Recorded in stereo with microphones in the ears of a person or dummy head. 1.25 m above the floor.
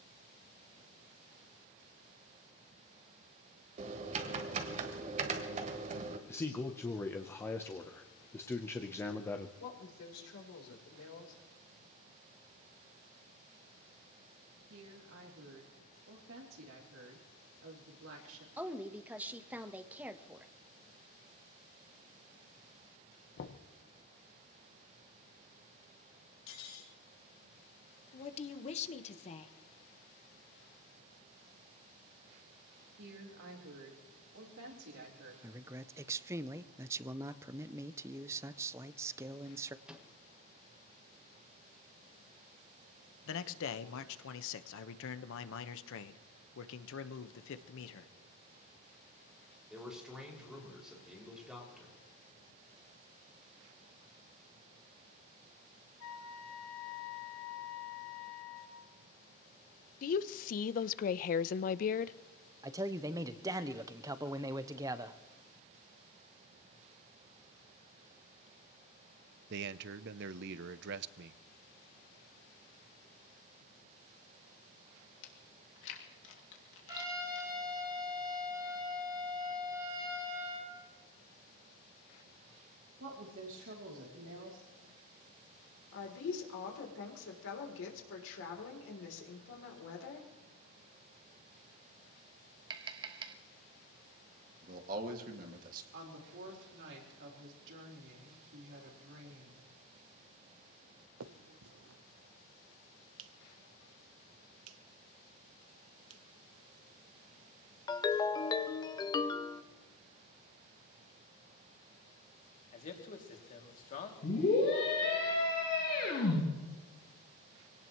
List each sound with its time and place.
3.8 s typing on a keyboard: 40° right (ahead or behind), 1.5 m
6.3 s a man speaking: 10° left (ahead or behind), 0.8 m
9.6 s a woman speaking: 75° left (ahead or behind), 3.5 m
14.7 s a woman speaking: 80° right, 3.5 m
18.6 s a woman speaking: 10° right (ahead or behind), 1.1 m
23.4 s knocking: 55° left (ahead or behind), 1.1 m
26.5 s cutlery clinking: 75° left (ahead or behind), 5 m
28.1 s a woman speaking: 35° left (ahead or behind), 1.4 m
33.0 s a woman speaking: 80° right, 4 m
35.4 s a man speaking: 15° right (ahead or behind), 0.5 m
39.9 s a microwave: 5° right (ahead or behind), 1.5 m
43.3 s a man speaking: 70° left (ahead or behind), 1.2 m
49.7 s a man speaking: centre (ahead or behind), 5.5 m
56.0 s a flute: 85° left, 1.8 m
60.0 s a woman speaking: 45° left (ahead or behind), 0.6 m
62.6 s a man speaking: 15° right (ahead or behind), 0.8 m
69.5 s a man speaking: 55° right (ahead or behind), 0.6 m
75.2 s chewing: 70° left (ahead or behind), 2.5 m
76.9 s a trumpet: 20° right (ahead or behind), 9.5 m
83.0 s a woman speaking: 70° right (ahead or behind), 3 m
85.9 s a woman speaking: 75° left (ahead or behind), 3.5 m
92.7 s tapping: 30° right (ahead or behind), 0.6 m
94.6 s a man speaking: 45° right (ahead or behind), 2 m
95.9 s a woman speaking: 65° right (ahead or behind), 4.5 m
101.2 s a finger snap: 85° right, 0.8 m
107.9 s a ringtone: 20° left (ahead or behind), 0.8 m
112.7 s a man speaking: 40° left (ahead or behind), 2.5 m
114.2 s a scream: 50° left (ahead or behind), 9.5 m